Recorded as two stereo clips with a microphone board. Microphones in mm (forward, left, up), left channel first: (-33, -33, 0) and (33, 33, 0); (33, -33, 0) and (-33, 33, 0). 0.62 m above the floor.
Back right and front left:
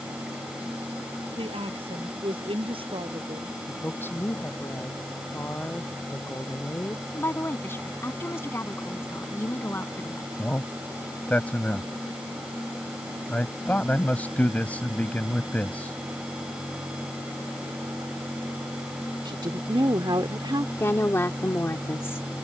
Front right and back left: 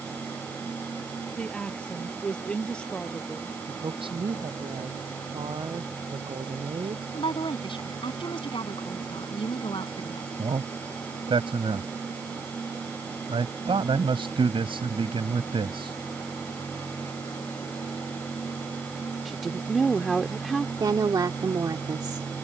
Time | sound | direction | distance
1.4 | a woman speaking | 35° left | ?
3.7 | a woman speaking | 160° left | ?
7.1 | a woman speaking | 70° right | ?
10.4 | a man speaking | 150° left | ?
19.2 | a woman speaking | 45° left | ?
20.8 | a woman speaking | 165° left | ?